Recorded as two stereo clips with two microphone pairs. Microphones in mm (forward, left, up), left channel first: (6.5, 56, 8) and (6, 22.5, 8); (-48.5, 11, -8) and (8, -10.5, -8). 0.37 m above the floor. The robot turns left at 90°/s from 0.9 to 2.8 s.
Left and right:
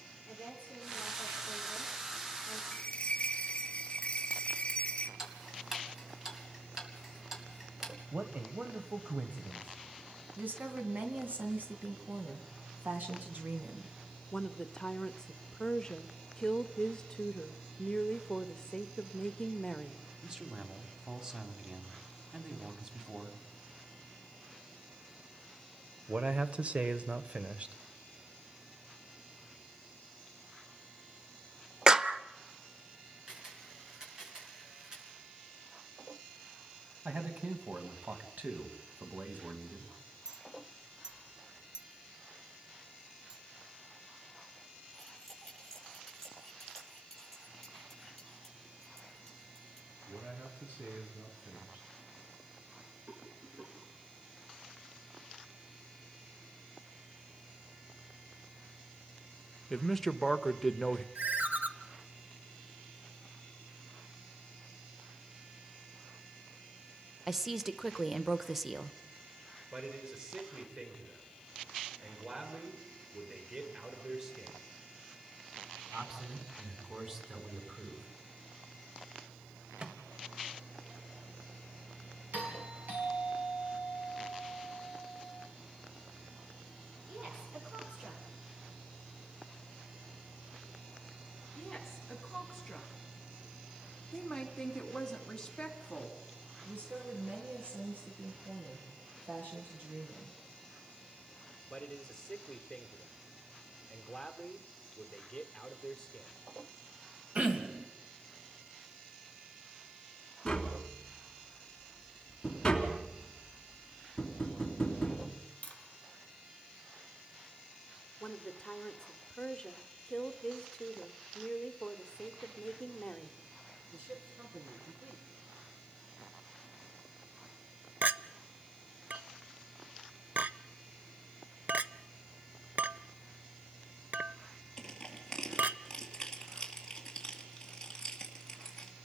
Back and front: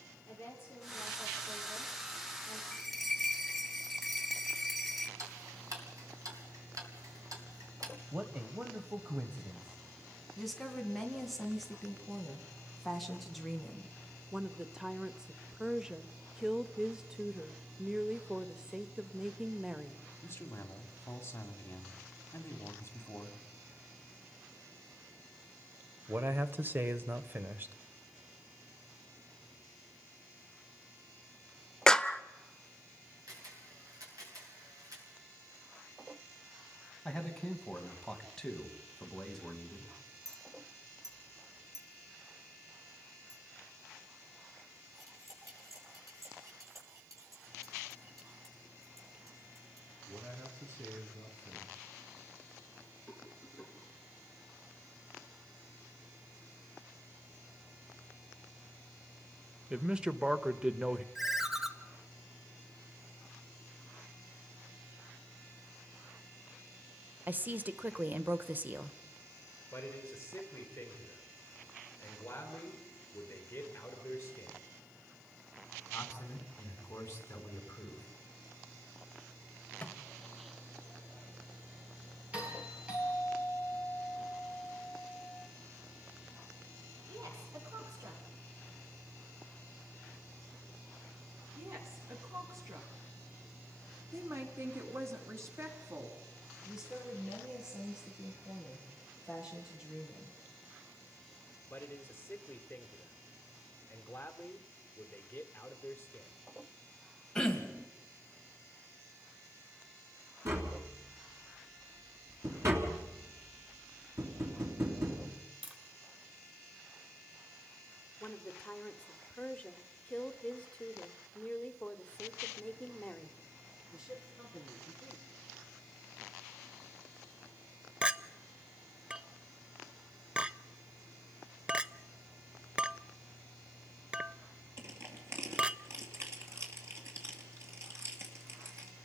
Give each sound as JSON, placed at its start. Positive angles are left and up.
{"t": 0.3, "sound": "a woman speaking", "azimuth_deg": 120, "distance_m": 7.5}
{"t": 2.7, "sound": "a bell", "azimuth_deg": 85, "distance_m": 1.2}
{"t": 5.2, "sound": "ticking", "azimuth_deg": -15, "distance_m": 3.0}
{"t": 8.1, "sound": "a man speaking", "azimuth_deg": -80, "distance_m": 1.5}
{"t": 10.4, "sound": "a woman speaking", "azimuth_deg": -115, "distance_m": 3.0}
{"t": 14.3, "sound": "a woman speaking", "azimuth_deg": 50, "distance_m": 0.9}
{"t": 20.2, "sound": "a man speaking", "azimuth_deg": -155, "distance_m": 2.0}
{"t": 26.1, "sound": "a man speaking", "azimuth_deg": -60, "distance_m": 1.1}
{"t": 31.9, "sound": "a clap", "azimuth_deg": -140, "distance_m": 0.6}
{"t": 33.3, "sound": "a camera shutter", "azimuth_deg": -25, "distance_m": 6.0}
{"t": 37.0, "sound": "a man speaking", "azimuth_deg": -125, "distance_m": 2.5}
{"t": 40.2, "sound": "a clink", "azimuth_deg": -25, "distance_m": 2.0}
{"t": 44.9, "sound": "cutlery clinking", "azimuth_deg": 10, "distance_m": 5.5}
{"t": 50.1, "sound": "a man speaking", "azimuth_deg": -65, "distance_m": 6.5}
{"t": 53.1, "sound": "a rattle", "azimuth_deg": -120, "distance_m": 6.0}
{"t": 59.7, "sound": "a man speaking", "azimuth_deg": 25, "distance_m": 0.9}
{"t": 61.1, "sound": "a ringtone", "azimuth_deg": -105, "distance_m": 1.2}
{"t": 67.3, "sound": "a woman speaking", "azimuth_deg": -10, "distance_m": 0.9}
{"t": 69.7, "sound": "a man speaking", "azimuth_deg": -150, "distance_m": 5.0}
{"t": 75.9, "sound": "a man speaking", "azimuth_deg": -150, "distance_m": 3.5}
{"t": 79.8, "sound": "a microwave", "azimuth_deg": -140, "distance_m": 1.4}
{"t": 82.3, "sound": "a doorbell", "azimuth_deg": -90, "distance_m": 5.0}
{"t": 87.1, "sound": "a woman speaking", "azimuth_deg": -40, "distance_m": 9.0}
{"t": 91.5, "sound": "a woman speaking", "azimuth_deg": -5, "distance_m": 5.5}
{"t": 94.1, "sound": "a woman speaking", "azimuth_deg": 15, "distance_m": 3.0}
{"t": 96.7, "sound": "a woman speaking", "azimuth_deg": -100, "distance_m": 7.0}
{"t": 101.7, "sound": "a man speaking", "azimuth_deg": 160, "distance_m": 1.6}
{"t": 107.3, "sound": "throat clearing", "azimuth_deg": -125, "distance_m": 2.0}
{"t": 110.5, "sound": "tapping", "azimuth_deg": 20, "distance_m": 3.0}
{"t": 115.6, "sound": "tapping", "azimuth_deg": 45, "distance_m": 2.0}
{"t": 118.2, "sound": "a woman speaking", "azimuth_deg": 110, "distance_m": 1.1}
{"t": 123.9, "sound": "a man speaking", "azimuth_deg": -100, "distance_m": 5.0}
{"t": 128.0, "sound": "a clink", "azimuth_deg": -90, "distance_m": 0.5}
{"t": 134.8, "sound": "crushing", "azimuth_deg": 20, "distance_m": 2.5}